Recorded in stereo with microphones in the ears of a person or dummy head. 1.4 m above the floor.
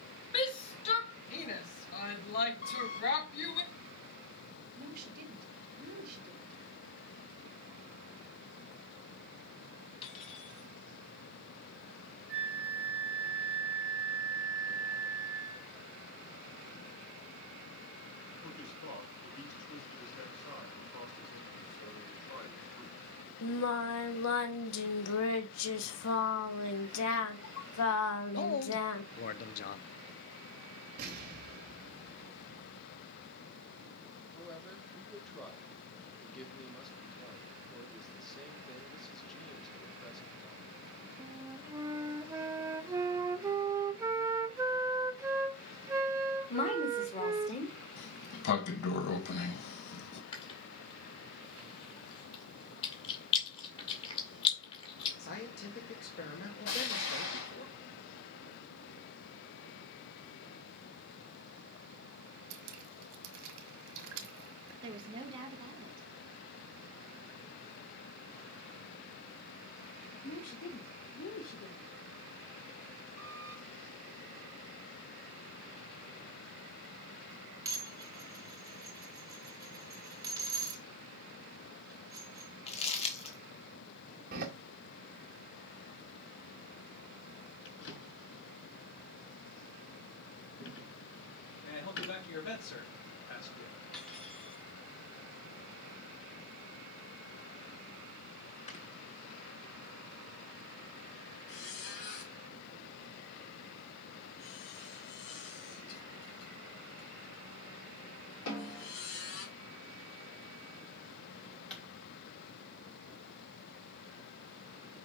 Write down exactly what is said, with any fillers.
Mister Penis, I'd like to wrap you in... No, she didn't. No, she didn't. My London Bridge is falling down, falling oh. down. Gordon John. However, we will try. Forgive me must be kind, for it is the same thing Missus James had impressed upon. Mine, Missus Ralston. Pocket door opening. Scientific experiment will demonstrate before. There was no doubt about it. No, she didn't. No, she didn't. Go back to your bed, sir. Asked you.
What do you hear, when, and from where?
0.3 s a shout: 25° left (ahead or behind), 1.7 m; by 3.6 s 55° left (ahead or behind), 3 m
2.6 s a squeak: 40° left (ahead or behind), 1.2 m
4.8 s a woman speaking: 55° right (ahead or behind), 2 m
10.0 s cutlery clinking: 30° left (ahead or behind), 1.3 m
12.3 s a flute: 10° right (ahead or behind), 3 m
18.4 s a man speaking: 75° left (ahead or behind), 4.5 m
23.4 s singing: 85° left, 1.1 m
28.4 s a man speaking: 45° left (ahead or behind), 0.5 m
31.0 s an explosion: 60° right (ahead or behind), 2.5 m
34.3 s a man speaking: centre (ahead or behind), 1.7 m
41.2 s a flute: 10° right (ahead or behind), 0.7 m
46.5 s a woman speaking: 40° left (ahead or behind), 2.0 m
48.0 s a sliding door: 70° left (ahead or behind), 1.1 m
50.3 s chewing: 25° left (ahead or behind), 1.9 m
55.2 s a man speaking: 55° left (ahead or behind), 1.4 m
56.6 s an explosion: 70° left (ahead or behind), 4 m
62.5 s dripping: 80° right, 1.5 m
64.8 s a woman speaking: 30° right (ahead or behind), 1.4 m
70.2 s a woman speaking: 50° left (ahead or behind), 1.0 m
73.2 s a squeak: 15° right (ahead or behind), 3.5 m
77.7 s dishes clattering: 25° right (ahead or behind), 1.8 m
82.7 s crumpling: 35° left (ahead or behind), 1.2 m
84.3 s a door slam: 55° right (ahead or behind), 2.5 m
87.7 s a drawer: 65° left (ahead or behind), 4.5 m
91.6 s a man speaking: 80° left, 2.5 m
93.9 s cutlery clinking: centre (ahead or behind), 2.5 m
98.7 s snoring: 40° left (ahead or behind), 1.4 m
101.5 s a squeak: 60° left (ahead or behind), 3 m
108.5 s a snare drum: 75° left (ahead or behind), 3.5 m
111.7 s a pop: centre (ahead or behind), 3 m